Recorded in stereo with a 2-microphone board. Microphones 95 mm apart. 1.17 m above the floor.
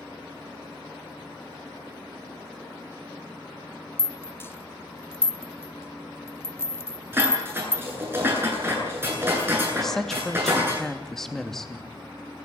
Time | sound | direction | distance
4.0 | a rattle | 25° left (ahead or behind) | 0.5 m
7.1 | dishes clattering | 25° right (ahead or behind) | 9.5 m
9.8 | a woman speaking | 5° left (ahead or behind) | 2.5 m